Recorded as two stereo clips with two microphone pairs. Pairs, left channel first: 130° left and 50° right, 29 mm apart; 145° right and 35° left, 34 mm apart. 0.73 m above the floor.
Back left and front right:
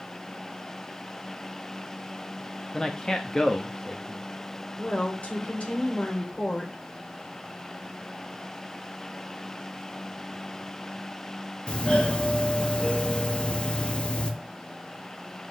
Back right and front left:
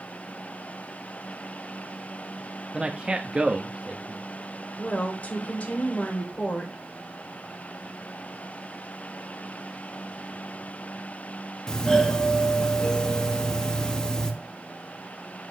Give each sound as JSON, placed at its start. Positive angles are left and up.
{"t": 2.7, "sound": "a man speaking", "azimuth_deg": 80, "distance_m": 0.8}
{"t": 4.8, "sound": "a woman speaking", "azimuth_deg": 170, "distance_m": 3.0}
{"t": 11.7, "sound": "a doorbell", "azimuth_deg": 155, "distance_m": 1.3}